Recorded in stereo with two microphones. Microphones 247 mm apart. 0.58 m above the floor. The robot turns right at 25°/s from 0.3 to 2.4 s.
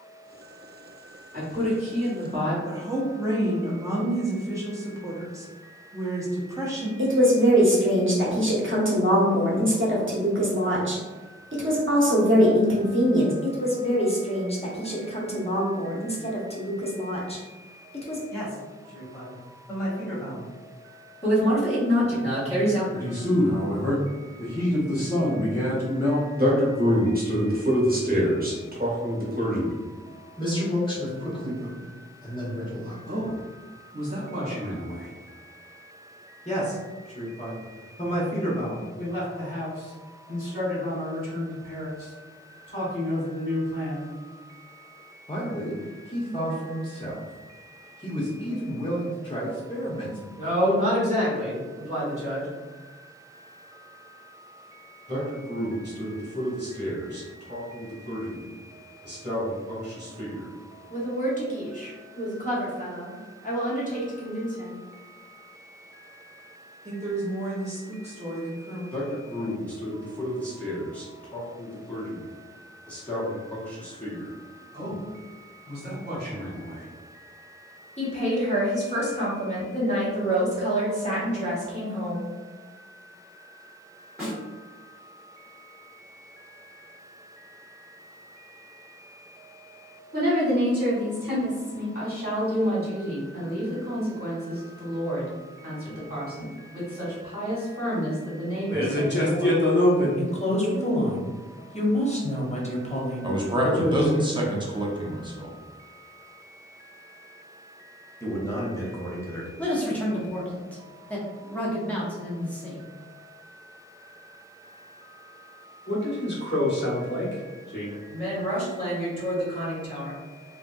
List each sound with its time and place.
1.3 s a woman speaking: 30° right (ahead or behind), 1.4 m; by 2.5 s 20° right (ahead or behind), 1.4 m
2.6 s a woman speaking: 10° right (ahead or behind), 0.6 m
7.0 s a woman speaking: 50° right (ahead or behind), 0.8 m
13.4 s a woman speaking: 25° left (ahead or behind), 0.6 m
18.3 s a man speaking: 10° left (ahead or behind), 1.7 m
21.2 s a man speaking: 25° left (ahead or behind), 1.3 m
22.9 s a man speaking: 10° left (ahead or behind), 0.9 m
26.4 s a man speaking: 35° right (ahead or behind), 0.9 m
30.4 s a man speaking: 20° left (ahead or behind), 1.1 m
33.1 s a man speaking: 35° right (ahead or behind), 0.9 m
36.5 s a man speaking: 25° left (ahead or behind), 0.9 m
39.0 s a man speaking: 25° left (ahead or behind), 2.0 m
45.3 s a man speaking: 20° left (ahead or behind), 0.6 m
50.4 s a man speaking: 25° right (ahead or behind), 1.6 m
55.1 s a man speaking: 30° right (ahead or behind), 1.4 m
60.9 s a woman speaking: 30° left (ahead or behind), 1.0 m
66.8 s a woman speaking: 25° right (ahead or behind), 1.2 m
68.9 s a man speaking: 5° left (ahead or behind), 1.0 m
74.7 s a man speaking: 40° right (ahead or behind), 1.7 m
78.0 s a woman speaking: 25° left (ahead or behind), 1.3 m
84.2 s a snare drum: 5° right (ahead or behind), 1.5 m
90.1 s a woman speaking: 40° right (ahead or behind), 1.1 m
92.0 s a woman speaking: 40° right (ahead or behind), 1.7 m
98.7 s a man speaking: 45° left (ahead or behind), 1.0 m
100.2 s a woman speaking: 25° left (ahead or behind), 0.7 m
103.2 s a man speaking: 20° right (ahead or behind), 0.6 m
108.2 s a man speaking: 10° left (ahead or behind), 0.7 m
109.6 s a man speaking: 5° left (ahead or behind), 0.7 m
115.9 s a man speaking: 45° left (ahead or behind), 1.3 m
118.1 s a woman speaking: 20° left (ahead or behind), 1.8 m